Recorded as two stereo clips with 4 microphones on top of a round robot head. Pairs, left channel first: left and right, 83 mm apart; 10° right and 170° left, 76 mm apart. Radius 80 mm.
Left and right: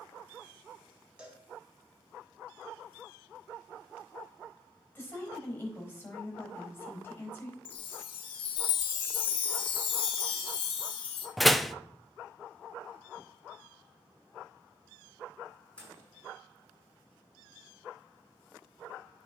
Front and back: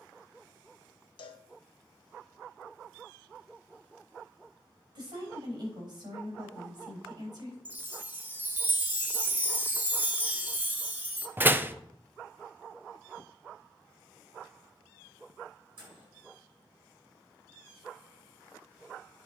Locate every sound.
1.2 s a cowbell: 10° right, 1.0 m
5.0 s a woman speaking: 155° left, 4.5 m
7.7 s a chime: 105° left, 0.9 m
11.4 s a door slam: straight behind, 0.6 m
15.8 s a microwave: 165° left, 5 m